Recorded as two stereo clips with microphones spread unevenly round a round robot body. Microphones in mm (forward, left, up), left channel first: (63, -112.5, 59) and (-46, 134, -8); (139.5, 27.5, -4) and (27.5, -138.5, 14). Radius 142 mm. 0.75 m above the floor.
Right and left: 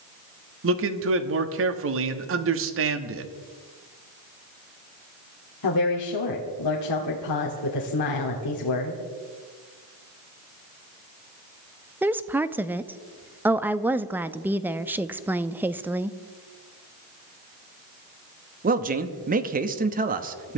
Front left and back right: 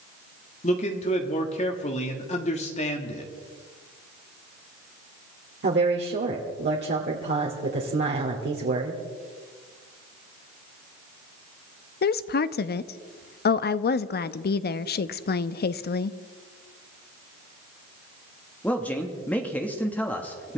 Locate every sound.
0.6 s a man speaking: 110° left, 1.4 m
5.6 s a woman speaking: 95° right, 2 m
12.0 s a woman speaking: 40° left, 0.6 m
18.6 s a man speaking: 130° left, 1.1 m